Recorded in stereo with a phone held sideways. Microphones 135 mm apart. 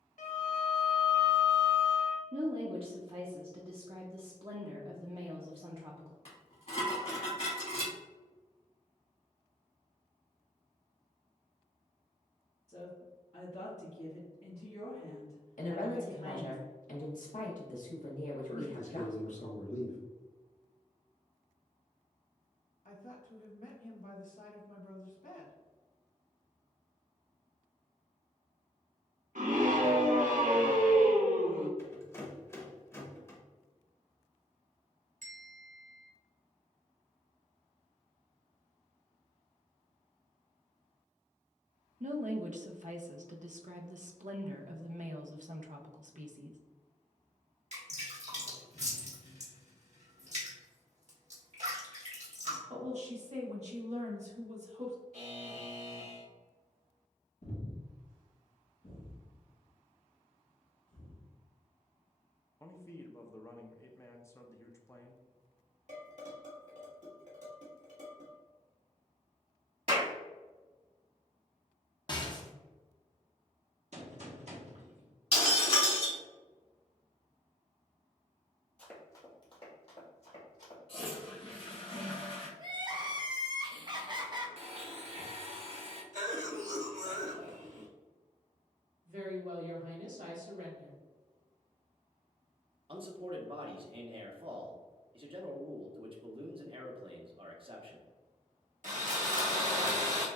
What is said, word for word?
No language suffices to describe the splendor of the males of some tropical. So I thought to give it into your hand. In a relative measure, and in spite of the souvenir which we have done. Of some relief. I thought to have met him by the side of my brother's bed. No language suffices to describe the splendor of the males of some tropical species. What will she say when she learns who was host? Twenty feet above the running eight-man snowed the huge plane. Very well, Your Highness, I surrender. Unsupported bodies in air fall is a general rule to which balloons and aeroplanes are exception.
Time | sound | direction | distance
0.2 | a violin | 70° left (ahead or behind) | 0.7 m
2.3 | a woman speaking | 40° right (ahead or behind) | 0.6 m
6.2 | dishes clattering | 55° left (ahead or behind) | 1.6 m
12.7 | a woman speaking | 55° left (ahead or behind) | 1.6 m
15.6 | a woman speaking | 75° left (ahead or behind) | 0.9 m
18.5 | a man speaking | 65° left (ahead or behind) | 1.1 m
22.9 | a woman speaking | 75° left (ahead or behind) | 1.1 m
29.4 | a scream | 75° right (ahead or behind) | 1.0 m
31.8 | a rattle | 20° left (ahead or behind) | 0.9 m
35.2 | a bell | 70° right (ahead or behind) | 1.1 m
42.0 | a woman speaking | 65° right (ahead or behind) | 0.6 m
47.7 | dripping | 60° right (ahead or behind) | 1.4 m
52.7 | a woman speaking | 60° right (ahead or behind) | 1.2 m
55.1 | a buzzer | 60° right (ahead or behind) | 2.0 m
57.4 | breathing | 65° left (ahead or behind) | 1.5 m
62.6 | a man speaking | 20° left (ahead or behind) | 0.5 m
65.9 | dishes clattering | 65° right (ahead or behind) | 1.6 m
69.9 | a clap | 55° right (ahead or behind) | 1.8 m
72.1 | a rattle | 35° left (ahead or behind) | 0.7 m
73.9 | a gunshot | 60° right (ahead or behind) | 1.0 m
75.3 | breaking glass | 50° left (ahead or behind) | 1.9 m
78.8 | running footsteps | 10° left (ahead or behind) | 1.3 m
80.9 | a toilet flushing | 45° left (ahead or behind) | 1.1 m
82.6 | crying | 35° right (ahead or behind) | 0.6 m
84.6 | a blender | 50° right (ahead or behind) | 0.7 m
86.1 | a cough | 65° right (ahead or behind) | 0.9 m
89.0 | a woman speaking | 80° right | 1.6 m
92.9 | a man speaking | 40° right (ahead or behind) | 0.9 m
98.8 | sawing | 70° right (ahead or behind) | 1.2 m